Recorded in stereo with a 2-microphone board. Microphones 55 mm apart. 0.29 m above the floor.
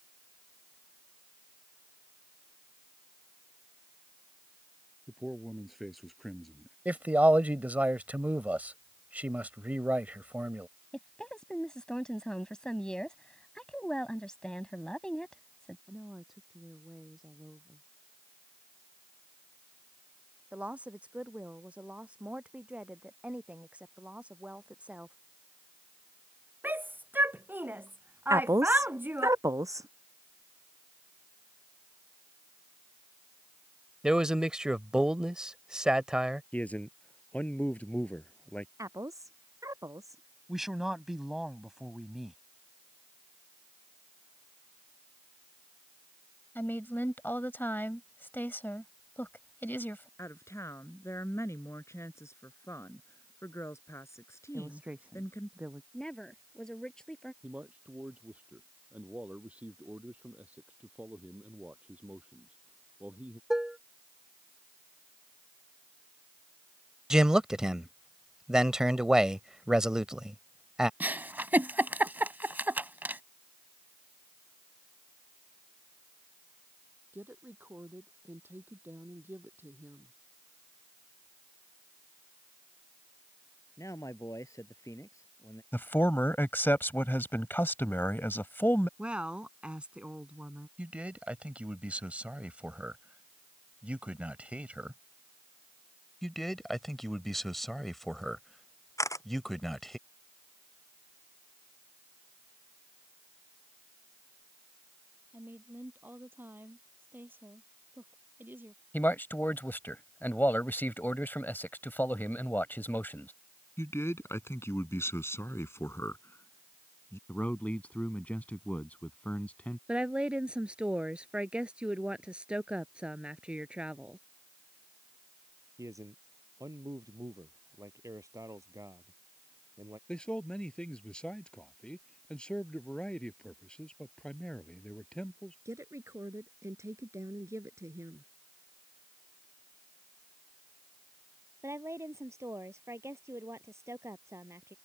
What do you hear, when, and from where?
5.1 s a man speaking: 10° right (ahead or behind); by 6.8 s 5° left (ahead or behind)
6.8 s a man speaking: 30° right (ahead or behind)
10.9 s a woman speaking: 15° left (ahead or behind)
15.9 s a woman speaking: 5° right (ahead or behind)
20.5 s a woman speaking: 25° right (ahead or behind)
26.6 s a shout: 35° right (ahead or behind)
28.3 s a woman speaking: 85° right
34.0 s a man speaking: 15° right (ahead or behind)
36.5 s a man speaking: 25° left (ahead or behind)
38.8 s a woman speaking: 85° right
40.5 s a man speaking: 5° right (ahead or behind)
46.5 s a woman speaking: 40° left (ahead or behind)
50.2 s a woman speaking: 60° left (ahead or behind)
54.5 s a woman speaking: 25° right (ahead or behind)
55.9 s a woman speaking: 15° left (ahead or behind)
57.4 s a man speaking: 25° right (ahead or behind)
63.5 s dishes clattering: 10° right (ahead or behind)
67.1 s a man speaking: 10° right (ahead or behind)
71.0 s a giggle: 35° right (ahead or behind)
77.1 s a woman speaking: 40° right (ahead or behind)
83.8 s a man speaking: 75° left (ahead or behind)
85.7 s a man speaking: 40° left (ahead or behind)
89.0 s a woman speaking: 20° right (ahead or behind)
90.8 s a man speaking: 25° right (ahead or behind)
96.2 s a man speaking: 5° left (ahead or behind)
99.0 s a camera shutter: 80° left
105.3 s a woman speaking: 40° right (ahead or behind)
108.9 s a man speaking: 40° left (ahead or behind)
113.8 s a man speaking: 50° left (ahead or behind)
117.3 s a man speaking: 25° left (ahead or behind)
119.9 s a woman speaking: 20° right (ahead or behind)
125.8 s a man speaking: 75° right (ahead or behind)
130.1 s a man speaking: 15° left (ahead or behind)
135.7 s a woman speaking: 65° right (ahead or behind)
141.6 s a woman speaking: 60° right (ahead or behind)